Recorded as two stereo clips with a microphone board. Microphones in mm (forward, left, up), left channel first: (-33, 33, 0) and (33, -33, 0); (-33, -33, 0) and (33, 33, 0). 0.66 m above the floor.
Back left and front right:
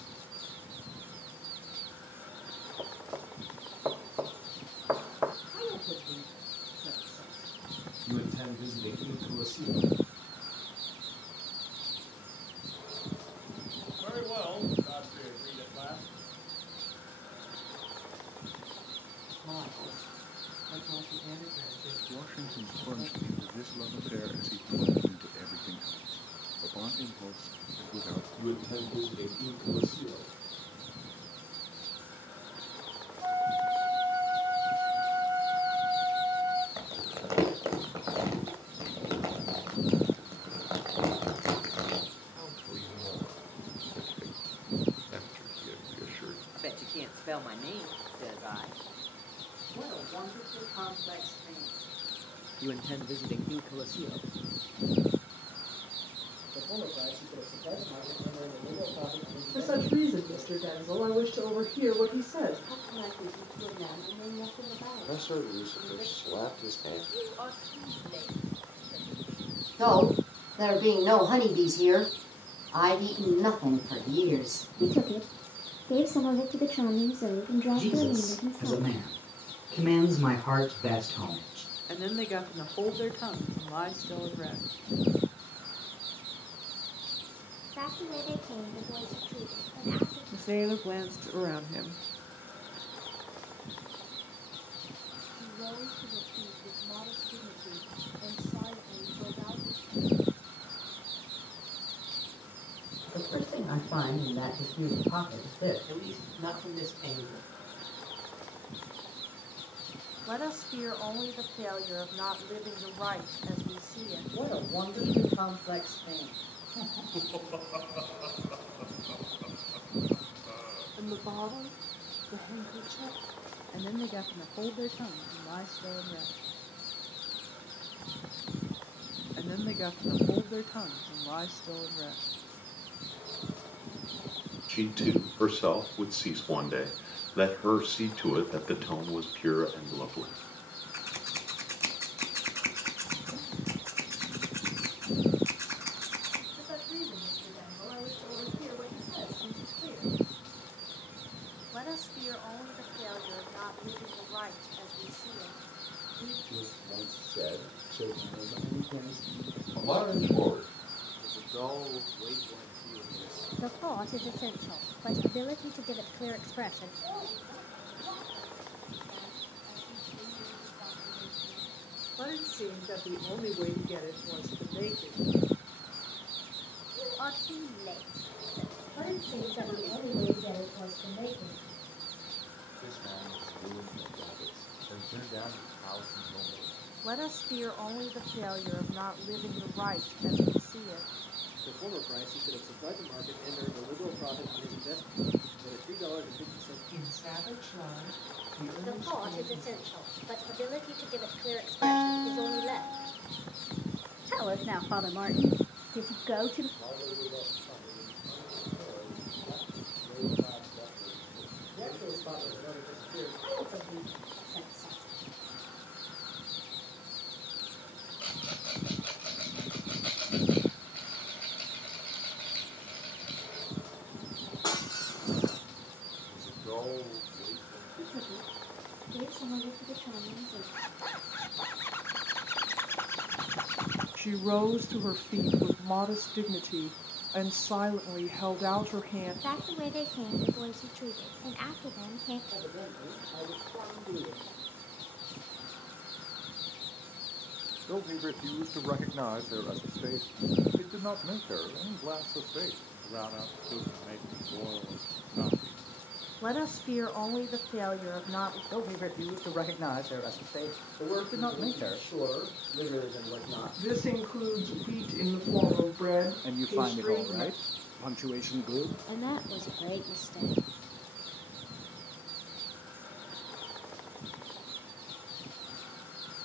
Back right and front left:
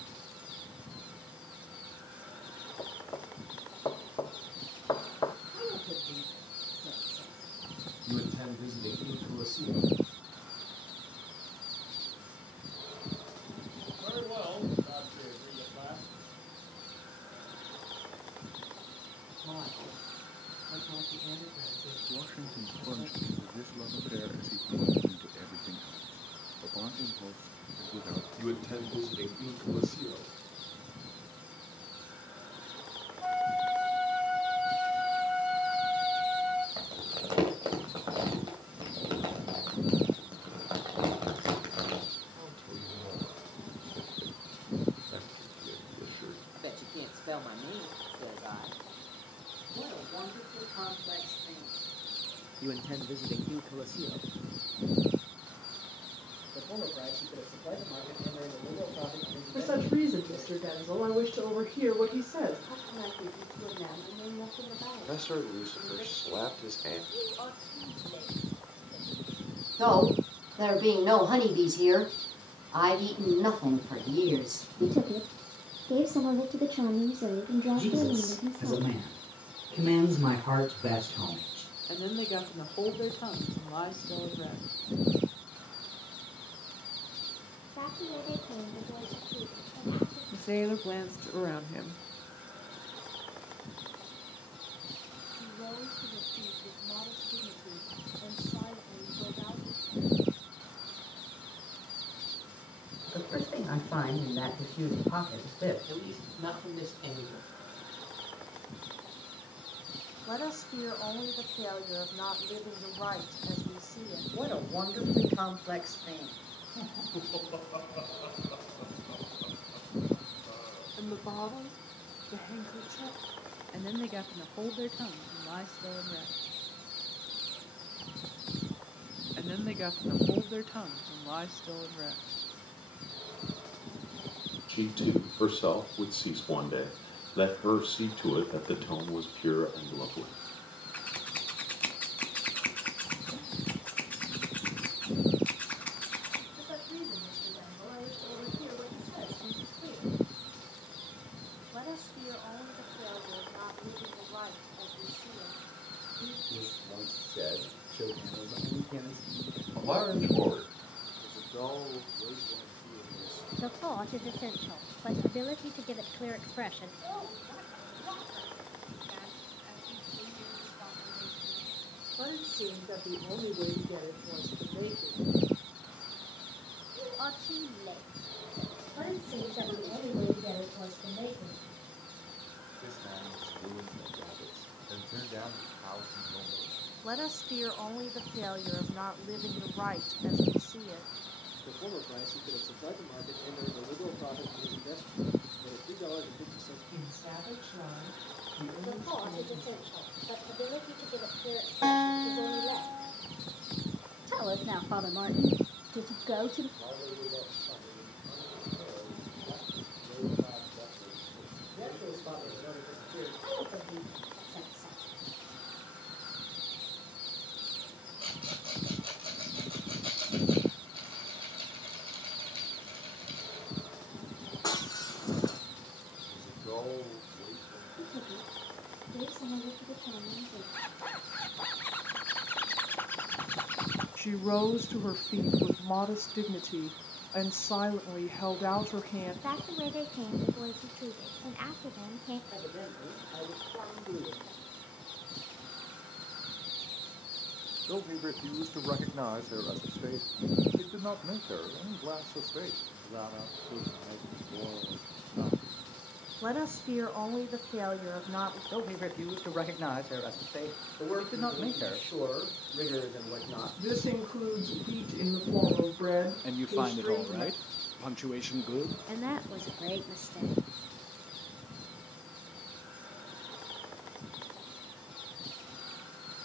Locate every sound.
2.8 s knocking: 105° right, 0.7 m
5.5 s a woman speaking: 35° left, 7 m
8.1 s a man speaking: 5° left, 3.5 m
14.0 s a man speaking: 60° left, 4 m
19.4 s a woman speaking: 15° left, 6 m
22.1 s a man speaking: 25° left, 0.6 m
28.4 s a man speaking: 135° left, 2.5 m
33.2 s a flute: 35° right, 0.6 m
36.8 s crumpling: 5° left, 3 m
42.4 s a man speaking: 25° left, 1.8 m
46.5 s a man speaking: 25° left, 1.5 m
49.7 s a woman speaking: 40° left, 8 m
52.6 s a man speaking: 70° left, 0.5 m
56.5 s a man speaking: 60° right, 2.5 m
59.5 s a woman speaking: 5° right, 2.5 m
62.7 s a woman speaking: 170° left, 2.5 m
65.1 s a man speaking: 145° left, 1.9 m
67.1 s a woman speaking: 115° right, 2.5 m
69.8 s a woman speaking: straight ahead, 4.5 m
74.8 s a woman speaking: 75° left, 1.6 m
77.8 s a man speaking: 45° left, 7 m
81.9 s a woman speaking: 160° right, 1.6 m
87.8 s a woman speaking: 125° right, 2.0 m
90.3 s a woman speaking: 90° right, 1.3 m
95.3 s a woman speaking: 90° right, 1.5 m
103.1 s a man speaking: 155° left, 4 m
105.9 s a man speaking: 10° left, 5 m
110.3 s a woman speaking: 120° right, 1.5 m
114.3 s a woman speaking: 135° left, 2.5 m
116.8 s laughter: 135° right, 3 m
121.0 s a woman speaking: 80° right, 1.5 m
123.7 s a woman speaking: 130° left, 0.6 m
129.4 s a woman speaking: 125° left, 0.6 m
134.7 s a man speaking: 145° right, 3.5 m
140.9 s scissors: 75° right, 1.3 m
146.6 s a woman speaking: 20° left, 7 m
151.7 s a woman speaking: 45° left, 1.6 m
156.5 s a man speaking: 25° right, 3 m
159.8 s a man speaking: 110° left, 4.5 m
161.2 s a man speaking: 120° right, 2.5 m
163.6 s a woman speaking: 160° left, 0.6 m
167.0 s a woman speaking: 35° right, 3.5 m
172.2 s a woman speaking: 75° left, 2 m
176.9 s a woman speaking: 75° left, 1.7 m
179.0 s a woman speaking: 90° left, 3.5 m
182.8 s a man speaking: 100° left, 3 m
187.0 s a woman speaking: 35° right, 0.7 m
191.6 s a man speaking: 105° right, 1.7 m
196.9 s a woman speaking: 45° left, 4.5 m
198.8 s a woman speaking: 140° right, 3 m
201.8 s a guitar: 5° right, 4.5 m
204.3 s a woman speaking: 20° left, 1.0 m
206.8 s a man speaking: 90° left, 3 m
211.8 s a man speaking: 10° left, 4 m
213.4 s a woman speaking: 5° left, 5.5 m
218.2 s a rattle: 60° left, 6 m
224.6 s breaking glass: 175° left, 3 m
226.3 s a man speaking: 170° right, 2.5 m
228.0 s a woman speaking: 110° right, 2.0 m
230.7 s a zipper: 175° left, 0.6 m
234.2 s a woman speaking: 90° right, 1.0 m
239.4 s a woman speaking: 45° left, 1.1 m
242.5 s a man speaking: 30° right, 2.5 m
247.9 s a man speaking: 5° left, 0.9 m
253.0 s a man speaking: 40° left, 0.9 m
256.4 s a woman speaking: 75° left, 1.0 m
258.7 s a man speaking: 155° left, 1.4 m
261.0 s a man speaking: 150° left, 3.5 m
263.8 s a woman speaking: 30° left, 7 m
266.4 s a man speaking: 45° right, 0.7 m
269.1 s a woman speaking: 110° left, 0.9 m